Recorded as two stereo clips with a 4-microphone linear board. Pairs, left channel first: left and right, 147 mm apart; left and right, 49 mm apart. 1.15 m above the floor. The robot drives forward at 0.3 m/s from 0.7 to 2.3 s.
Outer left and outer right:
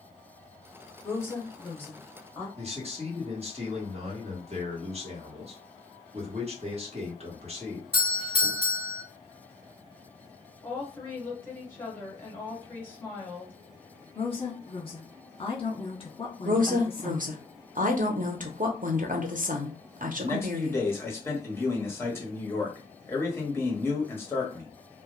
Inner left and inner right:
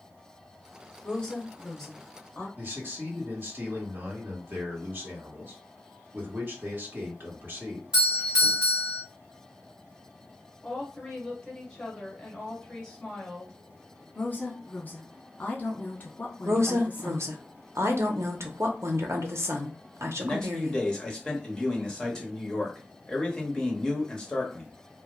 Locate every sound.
1.0 s a woman speaking: 15° left (ahead or behind), 0.8 m; by 2.5 s 10° left (ahead or behind), 1.1 m
2.6 s a man speaking: 45° right (ahead or behind), 1.0 m
7.9 s a doorbell: 15° right (ahead or behind), 1.5 m
10.6 s a woman speaking: 15° left (ahead or behind), 1.2 m
14.2 s a woman speaking: 40° left (ahead or behind), 0.8 m
16.4 s a woman speaking: 65° right (ahead or behind), 0.6 m
20.2 s a man speaking: 15° left (ahead or behind), 0.9 m